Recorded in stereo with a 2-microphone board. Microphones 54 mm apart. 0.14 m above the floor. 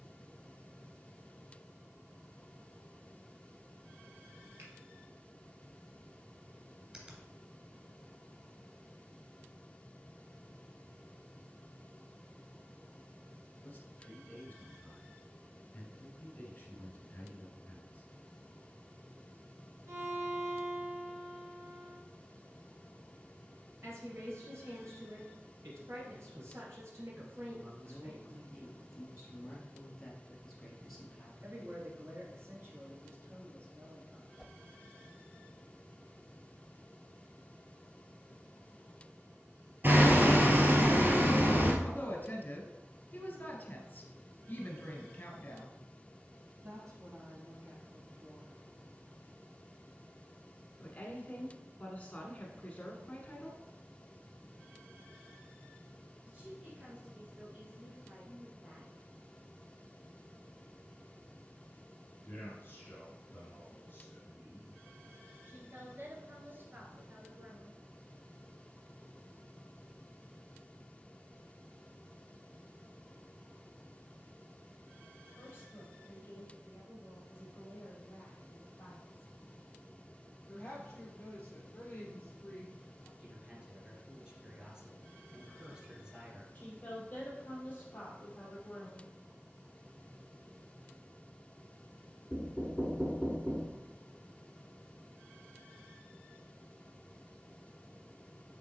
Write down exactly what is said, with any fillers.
Thus three days went by, and every day she went to tidy up the palace. As he raised his hands to it, its brightness was such as to make a flame of his face. Indeed, the most remarkable effect of his greatness and power. Everywhere that glared sensually, his tongue was welling up. Although attentive, he was not tense, even during the countdown. That's what I look at him for. Could anything but a son have preserved my title? Did you think I was to be so easily frightened with that? Dance shalt thou, said he. She fell dead upon the spot without a groan. First look through the gate of the upper wall was a glare of wrath and defiance. Perhaps you've noticed that early in the spree, he repented of her foolish curiosity and cursed her desire. She fell dead upon the spot without a groan.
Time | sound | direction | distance
4.6 | a finger snap | 65° right (ahead or behind) | 2.5 m
6.9 | a finger snap | 25° right (ahead or behind) | 2 m
13.6 | a man speaking | 30° left (ahead or behind) | 2.0 m
19.9 | a violin | 80° right | 1.3 m
23.8 | a woman speaking | 60° right (ahead or behind) | 3 m
27.8 | a man speaking | 15° left (ahead or behind) | 3 m
31.4 | a man speaking | 50° right (ahead or behind) | 2 m
34.4 | a whoosh | 5° right (ahead or behind) | 0.9 m
39.8 | hammering | 40° right (ahead or behind) | 1.7 m
41.8 | a woman speaking | 30° left (ahead or behind) | 1.3 m
46.6 | a woman speaking | 65° right (ahead or behind) | 3.5 m
50.8 | a woman speaking | 25° left (ahead or behind) | 1.1 m
56.3 | a woman speaking | 20° right (ahead or behind) | 2 m
62.2 | a man speaking | 40° left (ahead or behind) | 2 m
65.5 | a woman speaking | 40° right (ahead or behind) | 2 m
75.4 | a woman speaking | 40° left (ahead or behind) | 4 m
80.5 | a woman speaking | 30° left (ahead or behind) | 3 m
83.2 | a man speaking | 15° right (ahead or behind) | 2.5 m
86.5 | a woman speaking | 30° left (ahead or behind) | 3.5 m
92.3 | knocking | 15° right (ahead or behind) | 1.0 m